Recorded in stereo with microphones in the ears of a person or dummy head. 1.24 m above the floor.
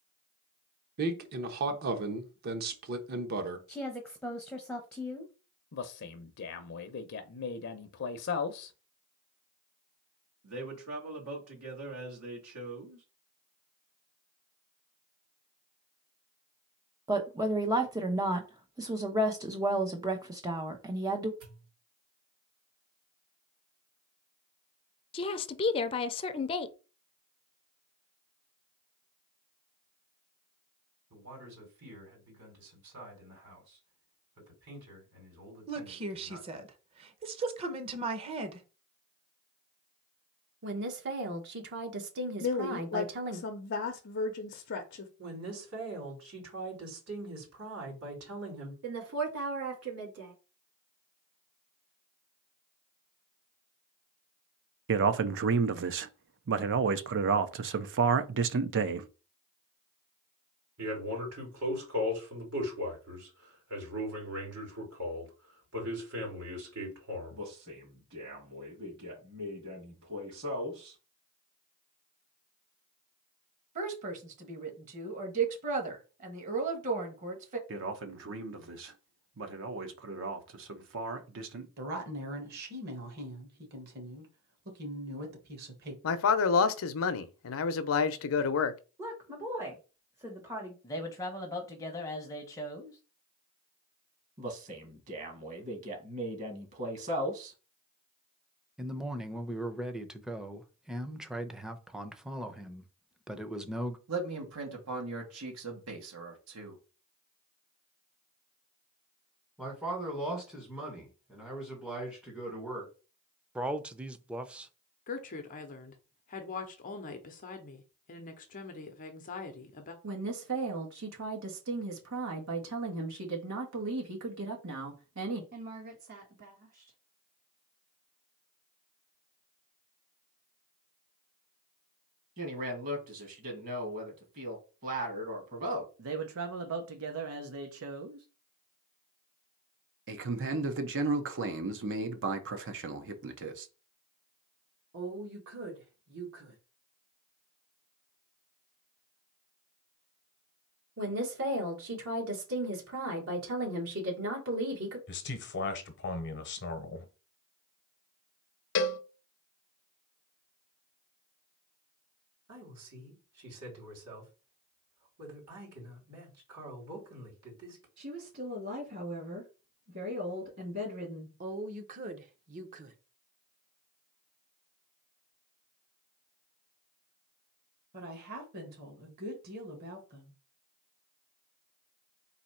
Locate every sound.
1.0 s a man speaking: 50° right (ahead or behind), 1.0 m
3.7 s a woman speaking: centre (ahead or behind), 0.7 m
5.7 s a man speaking: 60° left (ahead or behind), 0.6 m
10.4 s a man speaking: 85° right, 2 m
17.1 s a woman speaking: 20° right (ahead or behind), 0.8 m
21.4 s a pop: 80° right, 1.9 m
25.1 s a woman speaking: 30° left (ahead or behind), 0.5 m
31.1 s a man speaking: 85° right, 3 m
35.7 s a woman speaking: 30° right (ahead or behind), 0.8 m
40.6 s a woman speaking: 60° right (ahead or behind), 1.1 m
42.4 s a woman speaking: 50° left (ahead or behind), 0.6 m
45.2 s a woman speaking: 90° right, 3 m
48.8 s a woman speaking: 80° right, 2.5 m
54.9 s a man speaking: 60° right (ahead or behind), 0.6 m
60.8 s a man speaking: 80° right, 3 m
67.3 s a man speaking: 55° right (ahead or behind), 2.5 m
73.8 s a woman speaking: 40° right (ahead or behind), 1.3 m
77.7 s a man speaking: 65° right (ahead or behind), 1.0 m
81.8 s a woman speaking: 55° right (ahead or behind), 1.9 m
86.0 s a man speaking: 70° left (ahead or behind), 0.6 m
89.0 s a woman speaking: 15° right (ahead or behind), 1.4 m
90.8 s a man speaking: 15° left (ahead or behind), 1.0 m
94.4 s a man speaking: 40° right (ahead or behind), 1.7 m
98.8 s a man speaking: 5° right (ahead or behind), 0.6 m
104.1 s a man speaking: 85° right, 1.5 m
109.6 s a man speaking: 5° right (ahead or behind), 1.7 m
113.5 s a man speaking: 10° right (ahead or behind), 0.5 m
115.1 s a woman speaking: 40° left (ahead or behind), 0.7 m
120.0 s a woman speaking: 85° right, 1.6 m
125.5 s a woman speaking: 50° right (ahead or behind), 1.5 m
132.4 s a man speaking: 45° right (ahead or behind), 2 m
136.0 s a man speaking: 75° right (ahead or behind), 0.7 m
140.1 s a man speaking: 60° right (ahead or behind), 0.9 m
144.9 s a woman speaking: 65° right (ahead or behind), 1.6 m
151.0 s a woman speaking: 75° right (ahead or behind), 2.5 m
155.1 s a man speaking: 55° left (ahead or behind), 0.9 m
158.8 s a cowbell: 60° left (ahead or behind), 0.6 m
162.5 s a man speaking: 85° right, 3 m
168.0 s a woman speaking: 45° right (ahead or behind), 2.5 m
171.4 s a woman speaking: 40° right (ahead or behind), 0.9 m
177.9 s a woman speaking: 50° right (ahead or behind), 1.7 m